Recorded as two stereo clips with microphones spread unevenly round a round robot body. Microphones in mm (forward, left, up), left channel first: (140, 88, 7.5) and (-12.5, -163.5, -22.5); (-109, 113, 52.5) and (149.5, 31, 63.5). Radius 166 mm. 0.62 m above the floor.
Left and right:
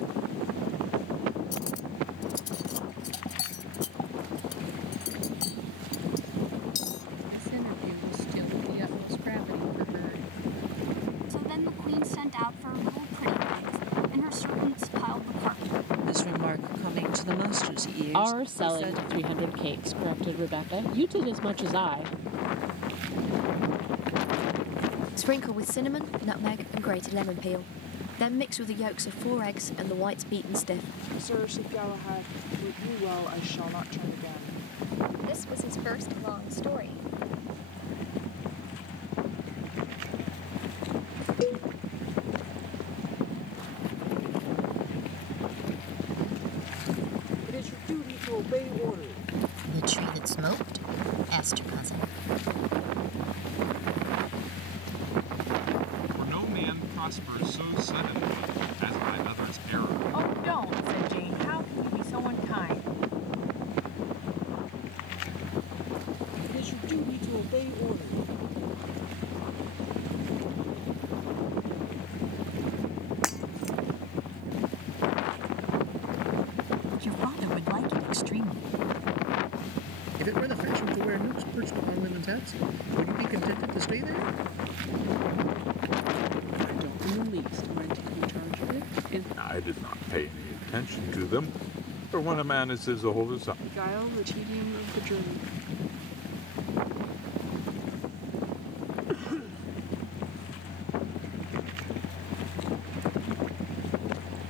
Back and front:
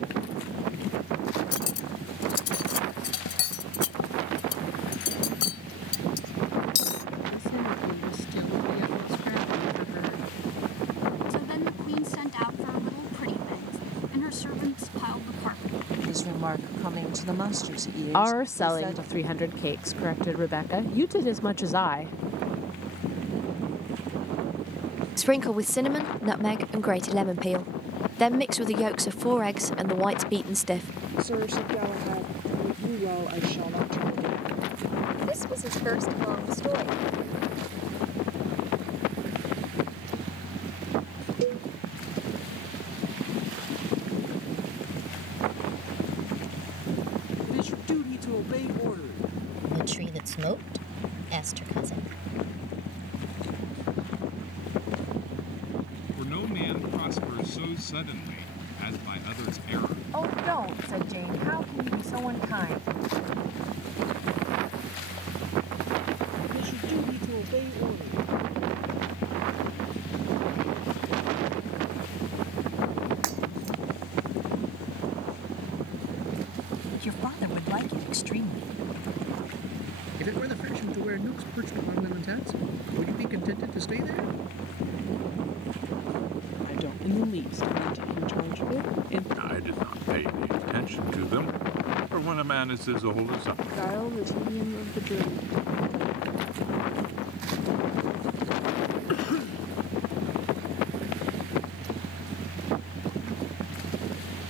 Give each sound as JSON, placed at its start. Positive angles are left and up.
{"t": 1.5, "sound": "cutlery clinking", "azimuth_deg": 130}
{"t": 7.2, "sound": "a woman speaking", "azimuth_deg": -155}
{"t": 11.3, "sound": "a woman speaking", "azimuth_deg": -150}
{"t": 16.0, "sound": "a woman speaking", "azimuth_deg": -95}
{"t": 18.1, "sound": "a woman speaking", "azimuth_deg": -140}
{"t": 25.2, "sound": "a woman speaking", "azimuth_deg": 75}
{"t": 31.2, "sound": "a woman speaking", "azimuth_deg": 40}
{"t": 35.3, "sound": "a woman speaking", "azimuth_deg": 60}
{"t": 41.4, "sound": "a cowbell", "azimuth_deg": 0}
{"t": 47.5, "sound": "a man speaking", "azimuth_deg": 145}
{"t": 49.7, "sound": "a woman speaking", "azimuth_deg": -85}
{"t": 56.2, "sound": "a man speaking", "azimuth_deg": -135}
{"t": 60.1, "sound": "a woman speaking", "azimuth_deg": 60}
{"t": 66.5, "sound": "a man speaking", "azimuth_deg": 20}
{"t": 73.2, "sound": "breaking glass", "azimuth_deg": -30}
{"t": 76.9, "sound": "a woman speaking", "azimuth_deg": -165}
{"t": 80.2, "sound": "a man speaking", "azimuth_deg": -75}
{"t": 86.7, "sound": "a woman speaking", "azimuth_deg": -150}
{"t": 89.4, "sound": "a man speaking", "azimuth_deg": -20}
{"t": 93.6, "sound": "a woman speaking", "azimuth_deg": -120}
{"t": 99.1, "sound": "a cough", "azimuth_deg": 150}